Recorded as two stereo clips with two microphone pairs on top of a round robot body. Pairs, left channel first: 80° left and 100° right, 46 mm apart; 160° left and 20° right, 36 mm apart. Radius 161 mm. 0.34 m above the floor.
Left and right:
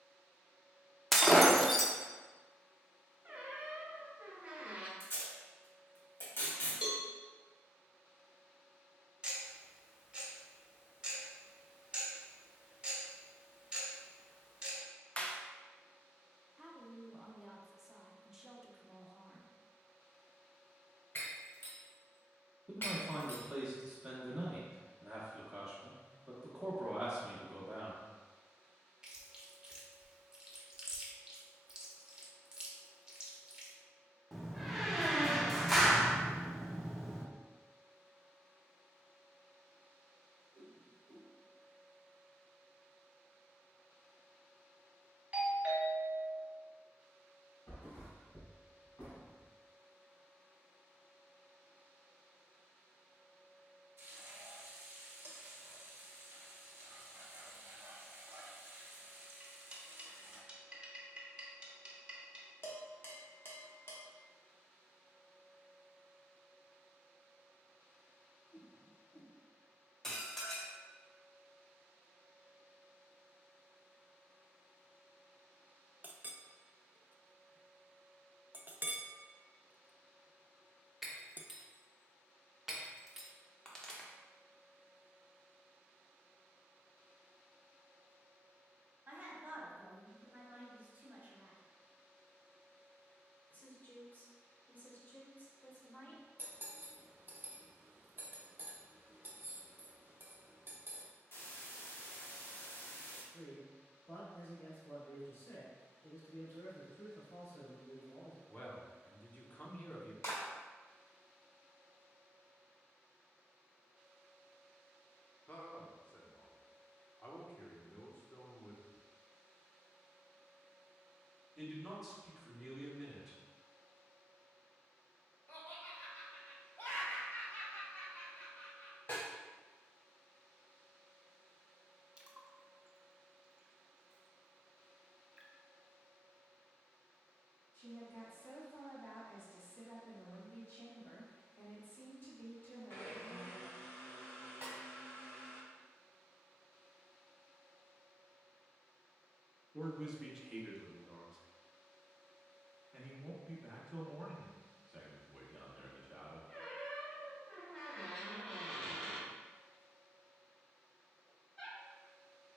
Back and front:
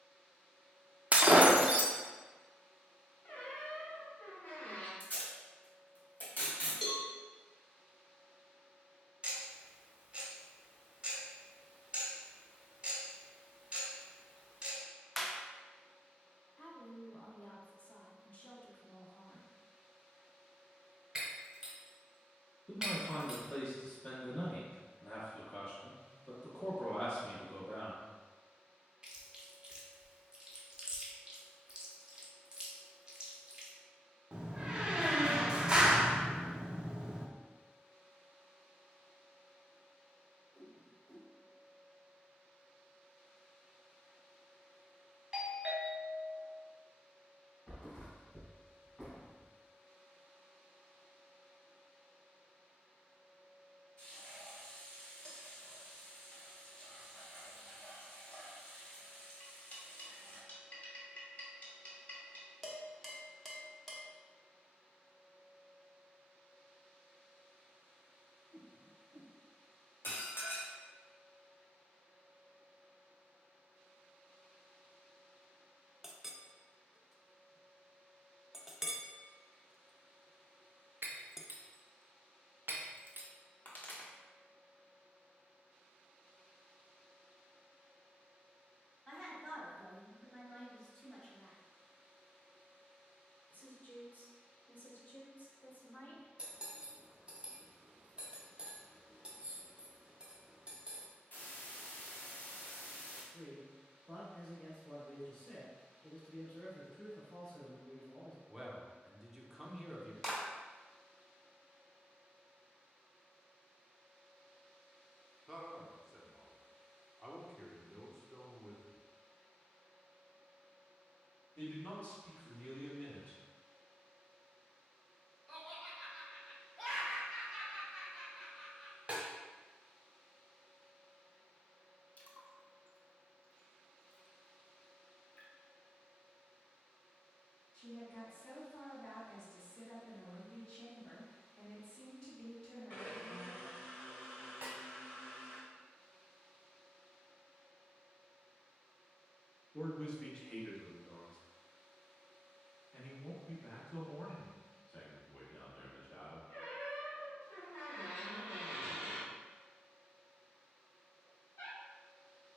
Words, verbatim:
Having you on the opposite side can shelter from all harm. We might find a place to spend the night, laughed Lukashka, but the corporal asked me to go down. But, as against what we just said, it is to be observed that truth or falsehood will be always. Well, and did you come here of your... Ah, said Molly. I will carry no stone with me. He did not speak for nearly a minute. She had got so far about as to sit up in a lonely chamber, and it seemed to be to her. Lord Wisbeach hated little dogs. And he won't be back till morning, sang the boy down there in the shadow.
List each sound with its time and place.
1.1 s breaking glass: 10° right, 0.7 m
3.2 s a squeak: 155° right, 0.9 m
5.0 s tape being pulled: 110° left, 2.0 m
6.8 s a cowbell: 100° right, 1.4 m
9.2 s ticking: 50° right, 1.4 m
15.2 s a clap: 40° left, 0.6 m
16.6 s a woman speaking: 165° right, 0.9 m
21.1 s breaking glass: 45° left, 1.2 m
22.7 s a man speaking: 135° right, 1.2 m
29.0 s chewing: 50° right, 1.1 m
34.3 s a door slam: 20° right, 0.8 m
40.5 s a whoosh: 110° left, 1.9 m
45.3 s a doorbell: 65° right, 1.7 m
47.7 s a thud: 80° left, 1.8 m
54.0 s frying: 140° right, 0.8 m
59.4 s cutlery clinking: 155° right, 0.9 m
62.6 s dishes clattering: 65° left, 1.1 m
68.5 s a whoosh: 30° left, 0.5 m
70.0 s dishes clattering: 165° left, 1.0 m
76.0 s a clink: 85° right, 0.5 m
81.0 s breaking glass: 20° right, 0.6 m
83.7 s a pop: 155° left, 1.1 m
89.1 s a woman speaking: 120° right, 1.4 m
93.5 s a woman speaking: 125° left, 1.3 m
96.4 s cutlery clinking: 75° right, 0.8 m
101.3 s a hiss: 115° left, 1.0 m
103.3 s a man speaking: 85° left, 1.9 m
108.5 s a man speaking: 40° left, 1.0 m
110.2 s a clap: 70° left, 2.0 m
115.5 s a man speaking: 50° left, 1.0 m
121.6 s a man speaking: 165° right, 1.6 m
125.5 s laughter: 70° left, 1.8 m
129.1 s a snare drum: 35° left, 0.9 m
132.2 s a splash: 155° right, 0.7 m
137.7 s a woman speaking: 85° left, 1.7 m
142.9 s a blender: 120° left, 1.4 m
144.6 s a snare drum: 55° right, 1.2 m
149.7 s a man speaking: 145° right, 1.0 m
152.9 s a man speaking: 150° right, 1.0 m
156.5 s a squeak: 155° left, 0.6 m